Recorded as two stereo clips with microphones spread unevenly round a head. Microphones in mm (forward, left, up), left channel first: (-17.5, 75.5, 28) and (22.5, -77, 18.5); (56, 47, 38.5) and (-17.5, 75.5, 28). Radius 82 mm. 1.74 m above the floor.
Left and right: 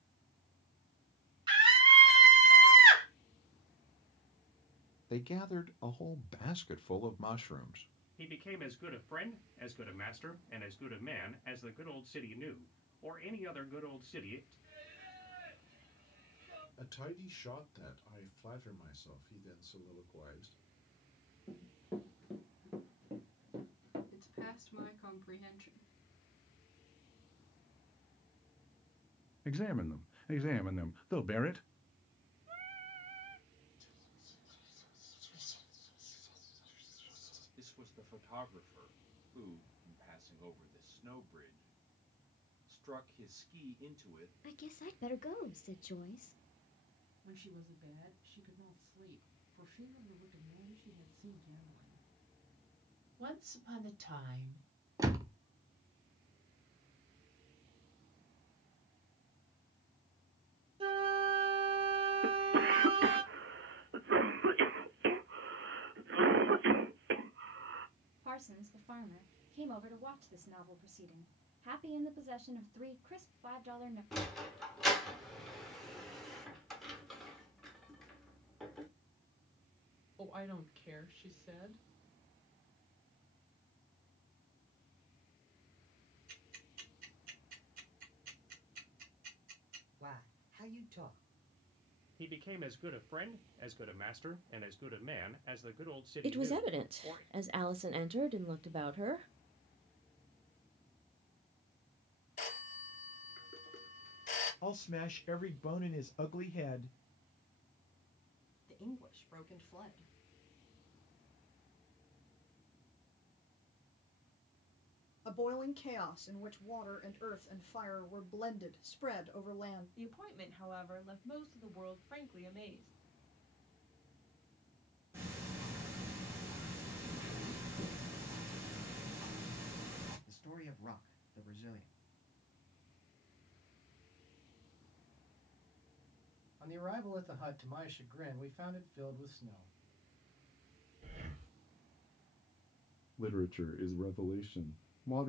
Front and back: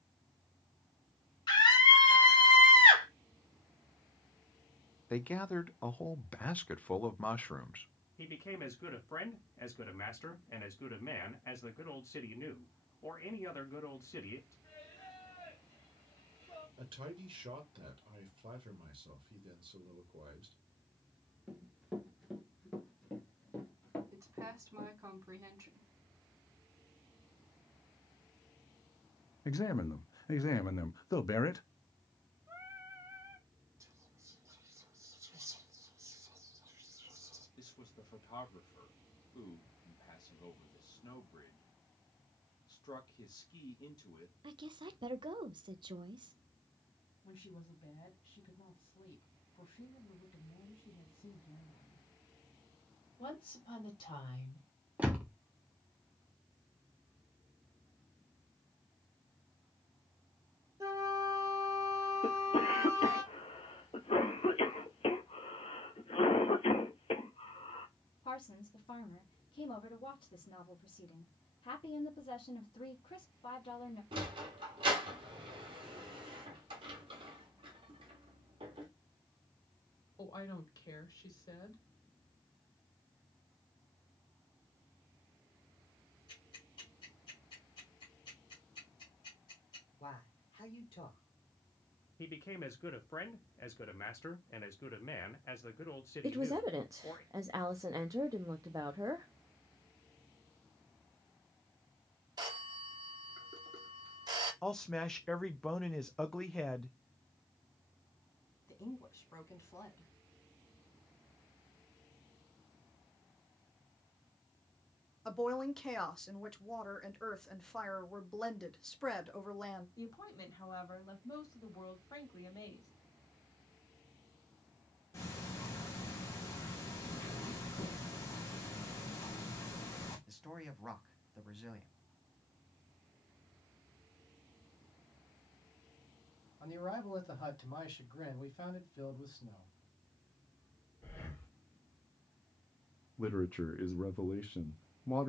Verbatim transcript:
They gathered a whole basketful of mushrooms. He became as good a friend, as good a master, and as good a man as the good old city knew, or any other good old city. A tidy shot that, I flatter myself, he then soliloquized. It's past my comprehension. Examine them, examine them. They'll bear it. This was the photographer who, in passing over this snow bridge, struck his ski into it. I guess I'd better go, said Joyce. When she was in bed, she could not sleep, for fear of the man she had seen gambling. Once upon a time, Parsons, the farmer, came over to watch this novel proceeding, happy in the possession of three crisp five-dollar nickels. Oh, I don't care, she said. Why, how you talk? He became as good a friend, as good a master, and as good a man as the good old city knew. It was evident, or... as Allison entered and looked about her. I'll smash every bone in his ugly head. The English broke and fled. A boiling chaos in which water and earth and fire were blended, spread over land. The appointment, however, left most of the world frankly amazed. The story of Rock, the Brazilian. On the arrival at the hut, to my chagrin, we found it filled with snow. Literature is revelation. Modern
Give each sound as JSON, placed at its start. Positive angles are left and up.
{"t": 1.5, "sound": "a scream", "azimuth_deg": -15, "distance_m": 2.0}
{"t": 5.1, "sound": "a man speaking", "azimuth_deg": 45, "distance_m": 0.7}
{"t": 8.2, "sound": "a man speaking", "azimuth_deg": 25, "distance_m": 2.0}
{"t": 14.6, "sound": "singing", "azimuth_deg": -70, "distance_m": 1.6}
{"t": 16.8, "sound": "a man speaking", "azimuth_deg": 170, "distance_m": 1.4}
{"t": 21.5, "sound": "running footsteps", "azimuth_deg": 80, "distance_m": 1.8}
{"t": 24.1, "sound": "a woman speaking", "azimuth_deg": 115, "distance_m": 1.8}
{"t": 29.4, "sound": "a man speaking", "azimuth_deg": 20, "distance_m": 0.5}
{"t": 32.5, "sound": "singing", "azimuth_deg": -125, "distance_m": 0.6}
{"t": 33.8, "sound": "whispering", "azimuth_deg": 110, "distance_m": 1.6}
{"t": 37.6, "sound": "a man speaking", "azimuth_deg": -5, "distance_m": 1.9}
{"t": 44.4, "sound": "a woman speaking", "azimuth_deg": 145, "distance_m": 0.7}
{"t": 47.2, "sound": "a woman speaking", "azimuth_deg": -50, "distance_m": 2.5}
{"t": 53.2, "sound": "a woman speaking", "azimuth_deg": -50, "distance_m": 2.0}
{"t": 55.0, "sound": "a door slam", "azimuth_deg": -125, "distance_m": 0.5}
{"t": 60.8, "sound": "a flute", "azimuth_deg": -135, "distance_m": 0.7}
{"t": 62.2, "sound": "a cough", "azimuth_deg": -60, "distance_m": 0.8}
{"t": 68.2, "sound": "a woman speaking", "azimuth_deg": -25, "distance_m": 1.8}
{"t": 74.1, "sound": "a sliding door", "azimuth_deg": -170, "distance_m": 1.2}
{"t": 80.2, "sound": "a woman speaking", "azimuth_deg": 10, "distance_m": 2.5}
{"t": 86.3, "sound": "ticking", "azimuth_deg": -45, "distance_m": 2.5}
{"t": 90.0, "sound": "a man speaking", "azimuth_deg": -40, "distance_m": 2.0}
{"t": 92.2, "sound": "a man speaking", "azimuth_deg": -25, "distance_m": 0.8}
{"t": 96.2, "sound": "a woman speaking", "azimuth_deg": -130, "distance_m": 0.6}
{"t": 102.4, "sound": "a phone ringing", "azimuth_deg": 135, "distance_m": 1.3}
{"t": 104.6, "sound": "a man speaking", "azimuth_deg": 60, "distance_m": 0.6}
{"t": 108.7, "sound": "a woman speaking", "azimuth_deg": 20, "distance_m": 2.0}
{"t": 115.2, "sound": "a woman speaking", "azimuth_deg": 55, "distance_m": 1.1}
{"t": 120.0, "sound": "a woman speaking", "azimuth_deg": 15, "distance_m": 2.0}
{"t": 125.1, "sound": "ticking", "azimuth_deg": -5, "distance_m": 1.4}
{"t": 130.3, "sound": "a man speaking", "azimuth_deg": 70, "distance_m": 1.6}
{"t": 136.6, "sound": "a man speaking", "azimuth_deg": 0, "distance_m": 2.5}
{"t": 141.0, "sound": "breathing", "azimuth_deg": -60, "distance_m": 0.8}
{"t": 143.2, "sound": "a man speaking", "azimuth_deg": 45, "distance_m": 0.6}